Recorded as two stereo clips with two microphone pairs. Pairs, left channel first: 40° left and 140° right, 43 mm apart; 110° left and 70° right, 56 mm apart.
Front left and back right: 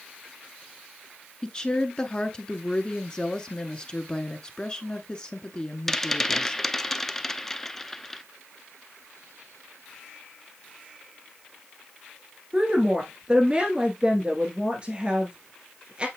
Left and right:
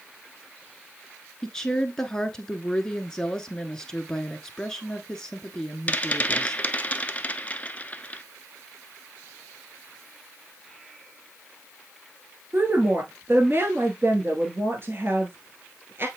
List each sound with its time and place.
1.4 s a woman speaking: 45° left, 1.1 m
5.9 s a rattle: 105° left, 0.6 m
12.5 s a woman speaking: 85° right, 1.4 m